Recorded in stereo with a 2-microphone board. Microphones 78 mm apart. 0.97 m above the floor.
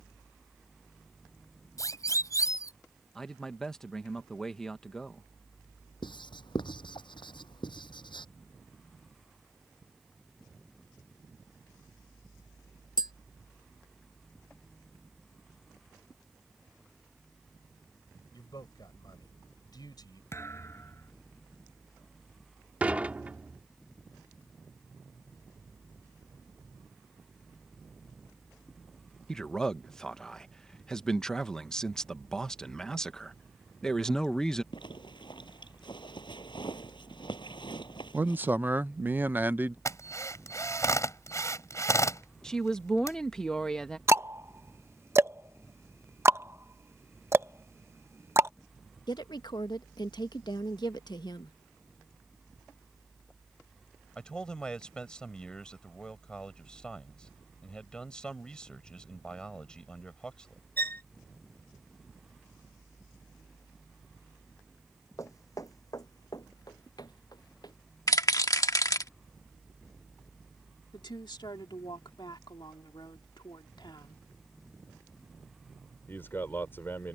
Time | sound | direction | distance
1.8 | a siren | 45° left (ahead or behind) | ?
3.1 | a man speaking | 5° left (ahead or behind) | ?
6.0 | writing | 85° left | ?
13.0 | tapping | 65° left (ahead or behind) | ?
18.3 | a man speaking | 60° left (ahead or behind) | ?
20.3 | a thud | 35° left (ahead or behind) | ?
22.8 | dishes clattering | 15° right (ahead or behind) | ?
29.3 | a man speaking | 10° left (ahead or behind) | ?
34.7 | a zipper | 85° left | ?
38.1 | a man speaking | 25° right (ahead or behind) | ?
39.9 | a drill | 40° left (ahead or behind) | ?
42.4 | a woman speaking | 10° left (ahead or behind) | ?
44.1 | ticking | 30° right (ahead or behind) | ?
49.1 | a woman speaking | 70° left (ahead or behind) | ?
54.1 | a man speaking | 10° left (ahead or behind) | ?
60.8 | a violin | 25° left (ahead or behind) | ?
65.2 | footsteps | 45° left (ahead or behind) | ?
68.1 | a rattle | 50° left (ahead or behind) | ?
70.9 | a woman speaking | 75° left (ahead or behind) | ?
76.1 | a man speaking | 25° left (ahead or behind) | ?